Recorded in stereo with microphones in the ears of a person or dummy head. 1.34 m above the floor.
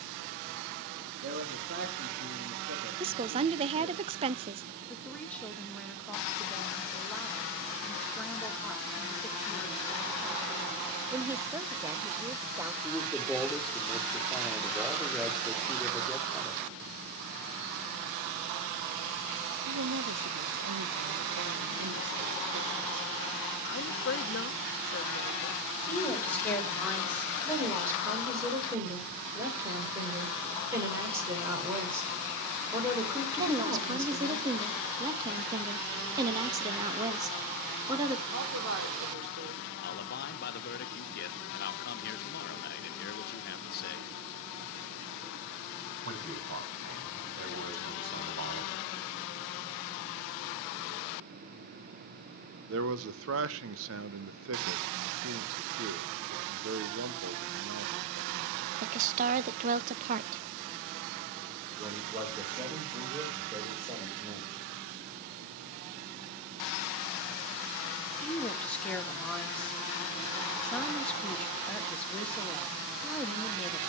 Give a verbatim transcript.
This goes under the head of expenses. The three children ran across the bay onto the ladder and scrambled up into the fury of the tower. In his sprint again, he reached south. He was the boldest and most defiant of all the Reds that she'd ever get punished. You will never forget anything that happened in this situation. I'm afraid not, said Walter. He looked scared to eyes. Then he watched from his little finger, left-hand finger, in an accident out west. What other creatures? Then he watched from his little finger, left-hand finger, in an accident out west. What other? I'll provide it for this day. I'll abide by the verdict you give, and I'll come here tomorrow night and hear what you have to say. When two o'clock came, there was no sign of Oliver. There was a thrashing sound in the thicket, and the phoenix appeared, looking very rumpled and knotted. Like a star that dwelt apart. When it was the seven hundred and thirty-seventh night. You won't scare the mice. Simon Scrooge cut his whistle off right in the middle.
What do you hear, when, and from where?
1.2 s a man speaking: 55° right (ahead or behind), 3 m
3.0 s a woman speaking: 35° right (ahead or behind), 0.5 m
4.9 s a woman speaking: 5° left (ahead or behind), 1.8 m
11.1 s a woman speaking: 10° right (ahead or behind), 0.7 m
12.8 s a man speaking: centre (ahead or behind), 4.5 m
19.7 s a woman speaking: 80° right, 1.1 m
23.6 s a woman speaking: 55° left (ahead or behind), 1.2 m
25.9 s a woman speaking: 10° left (ahead or behind), 6.5 m
27.4 s a woman speaking: 15° right (ahead or behind), 4.5 m
33.4 s a woman speaking: 25° right (ahead or behind), 2 m
38.3 s a woman speaking: 70° right (ahead or behind), 3 m
39.8 s a man speaking: 45° left (ahead or behind), 0.8 m
46.0 s a man speaking: 60° right (ahead or behind), 7.5 m
52.7 s a man speaking: 70° right (ahead or behind), 1.1 m
58.8 s a woman speaking: 45° right (ahead or behind), 0.8 m
61.8 s a man speaking: 25° right (ahead or behind), 4 m
68.2 s a woman speaking: 10° left (ahead or behind), 1.6 m